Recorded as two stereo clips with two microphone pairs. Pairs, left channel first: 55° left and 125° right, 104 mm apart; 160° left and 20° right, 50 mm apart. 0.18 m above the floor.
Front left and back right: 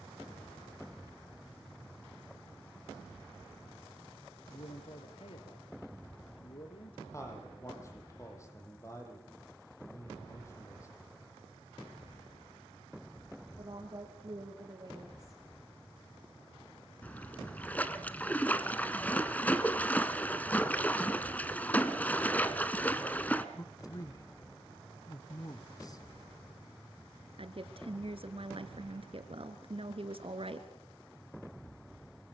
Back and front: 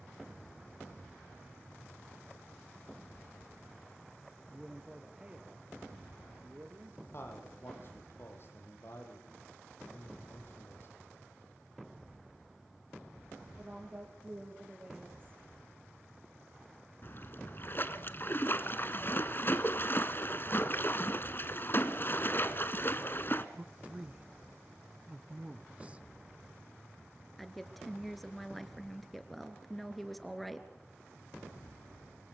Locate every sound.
4.5 s a man speaking: 55° left, 2.5 m; by 7.0 s 30° left, 3.5 m
7.1 s a man speaking: 115° left, 7.5 m
13.6 s a woman speaking: 85° right, 3.5 m
17.0 s a splash: 130° left, 1.4 m
23.6 s a man speaking: 25° left, 1.3 m
27.4 s a woman speaking: 115° right, 2.5 m